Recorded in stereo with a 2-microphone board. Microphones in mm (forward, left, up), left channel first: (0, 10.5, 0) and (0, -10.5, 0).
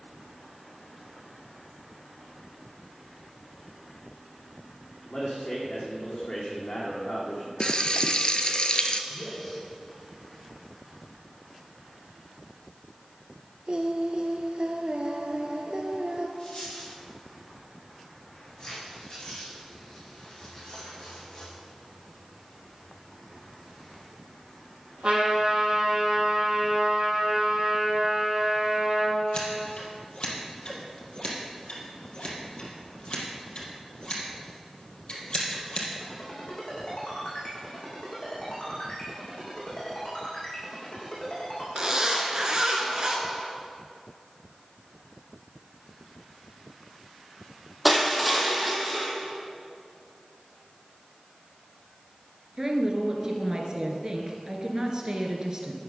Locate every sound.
5.1 s a man speaking: 65° left (ahead or behind), 4.5 m
7.6 s frying: 50° left (ahead or behind), 0.8 m
9.1 s a man speaking: 10° right (ahead or behind), 3.5 m
13.7 s singing: 50° right (ahead or behind), 1.0 m
16.4 s a dropped coin: 25° left (ahead or behind), 5.5 m
18.1 s keys jangling: 45° left (ahead or behind), 5 m
25.0 s a trumpet: 65° right (ahead or behind), 4.5 m
29.3 s scissors: 55° left (ahead or behind), 3 m
36.0 s a ringtone: 50° left (ahead or behind), 5.5 m
41.8 s a zipper: 35° right (ahead or behind), 2 m
47.9 s crushing: 5° right (ahead or behind), 2 m
52.6 s a woman speaking: 35° right (ahead or behind), 1.8 m